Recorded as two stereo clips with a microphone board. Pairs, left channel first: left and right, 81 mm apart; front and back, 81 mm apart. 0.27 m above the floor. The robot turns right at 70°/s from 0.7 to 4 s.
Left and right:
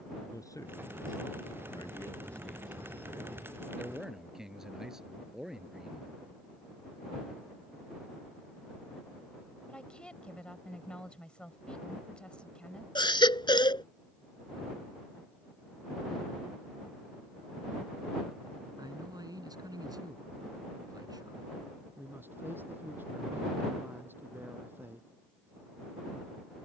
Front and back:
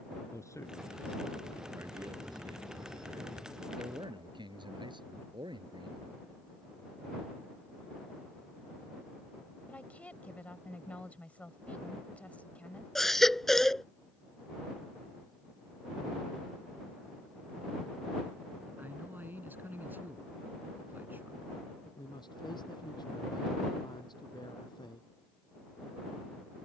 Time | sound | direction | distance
0.3 | a man speaking | 45° left | ?
3.8 | a man speaking | 170° left | ?
9.7 | a woman speaking | 35° left | ?
12.9 | a baby crying | 85° left | ?
18.8 | a man speaking | 115° right | ?
22.0 | a man speaking | 25° right | ?